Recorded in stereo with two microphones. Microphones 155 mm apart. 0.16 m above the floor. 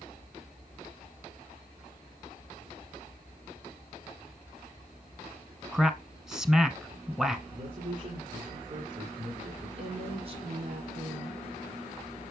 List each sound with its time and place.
5.7 s a man speaking: 5° right (ahead or behind), 1.3 m
7.5 s a man speaking: 40° right (ahead or behind), 3 m
9.8 s a woman speaking: 40° right (ahead or behind), 5.5 m